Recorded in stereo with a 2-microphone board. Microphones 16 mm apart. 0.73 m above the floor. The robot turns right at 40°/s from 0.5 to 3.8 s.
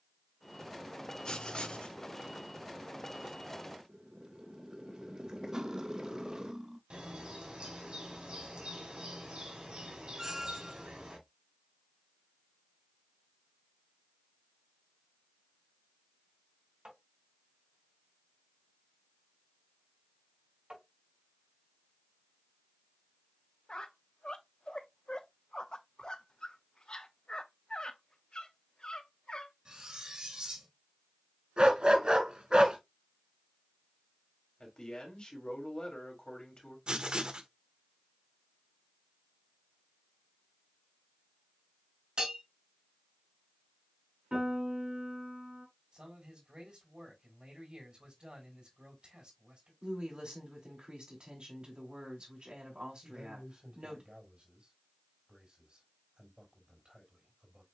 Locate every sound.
1.2 s writing: 55° left (ahead or behind), 0.6 m; by 2.0 s 65° left (ahead or behind), 0.6 m
3.9 s boiling: 50° right (ahead or behind), 0.9 m
5.5 s cutlery clinking: 45° right (ahead or behind), 0.6 m
6.9 s a bird: 80° right, 3 m
10.2 s a squeak: 30° right (ahead or behind), 0.7 m
16.9 s tapping: 80° right, 3.5 m
20.7 s tapping: 75° right (ahead or behind), 3.5 m
23.7 s a squeak: 60° left (ahead or behind), 0.6 m
29.6 s cutlery clinking: 60° right (ahead or behind), 2.5 m
31.6 s a dog barking: 70° right (ahead or behind), 1.7 m
34.6 s a man speaking: 65° left (ahead or behind), 2.5 m
36.9 s writing: 60° right (ahead or behind), 0.6 m
42.2 s a bell: 55° right (ahead or behind), 3 m
44.3 s a piano: 65° right (ahead or behind), 3.5 m
45.9 s a man speaking: 65° right (ahead or behind), 4 m
49.8 s a woman speaking: 65° right (ahead or behind), 3.5 m
53.0 s a man speaking: 65° right (ahead or behind), 4 m